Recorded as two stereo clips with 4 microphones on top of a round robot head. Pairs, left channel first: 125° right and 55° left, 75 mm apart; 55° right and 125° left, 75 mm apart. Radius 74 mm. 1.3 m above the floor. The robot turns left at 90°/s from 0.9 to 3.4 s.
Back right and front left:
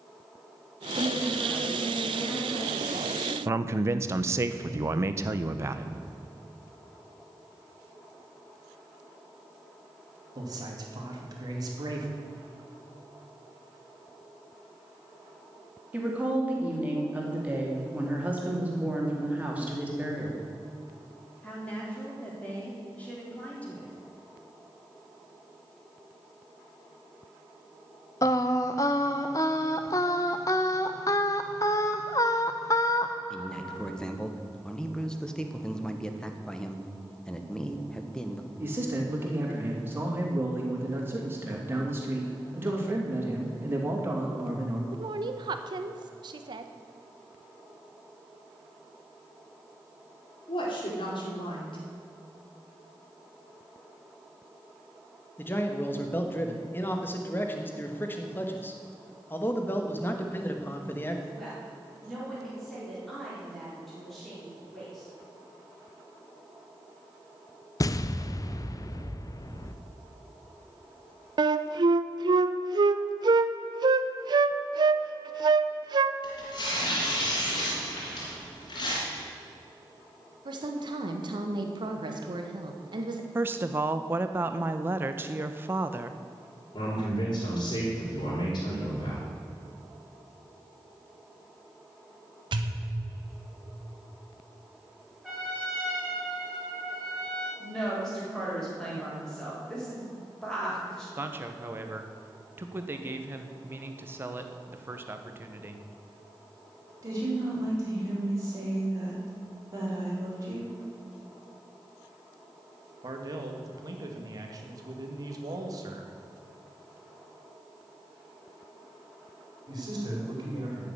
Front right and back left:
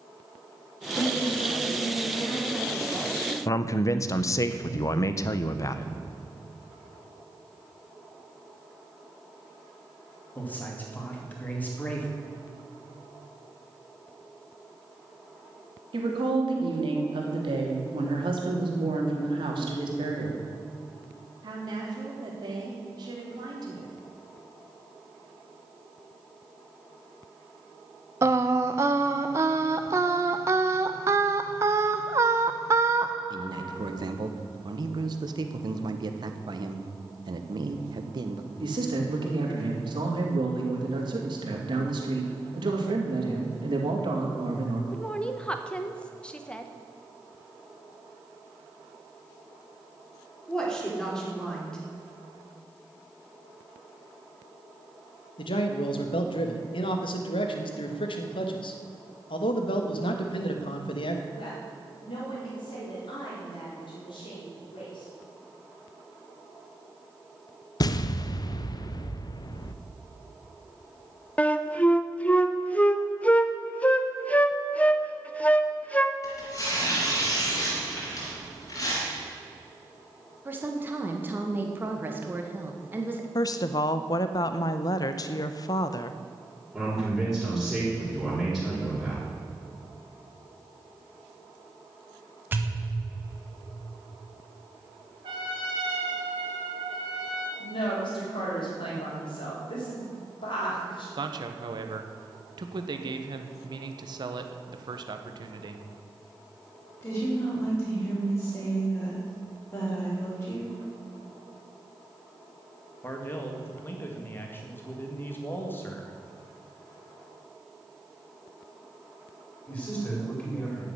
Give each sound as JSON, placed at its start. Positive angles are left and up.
{"t": 1.0, "sound": "a woman speaking", "azimuth_deg": 15, "distance_m": 3.0}
{"t": 3.5, "sound": "a man speaking", "azimuth_deg": -5, "distance_m": 0.7}
{"t": 10.3, "sound": "a man speaking", "azimuth_deg": 15, "distance_m": 2.5}
{"t": 15.9, "sound": "a woman speaking", "azimuth_deg": 125, "distance_m": 2.5}
{"t": 21.4, "sound": "a woman speaking", "azimuth_deg": 160, "distance_m": 4.0}
{"t": 28.2, "sound": "singing", "azimuth_deg": -175, "distance_m": 0.5}
{"t": 33.3, "sound": "a man speaking", "azimuth_deg": 150, "distance_m": 1.1}
{"t": 38.6, "sound": "a man speaking", "azimuth_deg": 115, "distance_m": 2.5}
{"t": 44.9, "sound": "a woman speaking", "azimuth_deg": 25, "distance_m": 1.0}
{"t": 50.5, "sound": "a woman speaking", "azimuth_deg": -135, "distance_m": 3.5}
{"t": 55.4, "sound": "a man speaking", "azimuth_deg": -65, "distance_m": 1.4}
{"t": 61.3, "sound": "a woman speaking", "azimuth_deg": -40, "distance_m": 4.5}
{"t": 67.8, "sound": "an explosion", "azimuth_deg": -85, "distance_m": 0.6}
{"t": 71.4, "sound": "a flute", "azimuth_deg": 20, "distance_m": 0.5}
{"t": 76.2, "sound": "tearing paper", "azimuth_deg": -100, "distance_m": 3.5}
{"t": 80.5, "sound": "a woman speaking", "azimuth_deg": 65, "distance_m": 1.9}
{"t": 83.3, "sound": "a woman speaking", "azimuth_deg": -10, "distance_m": 0.7}
{"t": 86.7, "sound": "a man speaking", "azimuth_deg": -155, "distance_m": 5.0}
{"t": 92.5, "sound": "a pop", "azimuth_deg": 65, "distance_m": 1.7}
{"t": 95.2, "sound": "a trumpet", "azimuth_deg": 140, "distance_m": 4.0}
{"t": 97.6, "sound": "a woman speaking", "azimuth_deg": -45, "distance_m": 5.5}
{"t": 101.2, "sound": "a man speaking", "azimuth_deg": 110, "distance_m": 1.2}
{"t": 107.0, "sound": "a woman speaking", "azimuth_deg": 0, "distance_m": 5.5}
{"t": 113.0, "sound": "a man speaking", "azimuth_deg": 10, "distance_m": 1.9}
{"t": 119.7, "sound": "a man speaking", "azimuth_deg": 20, "distance_m": 4.5}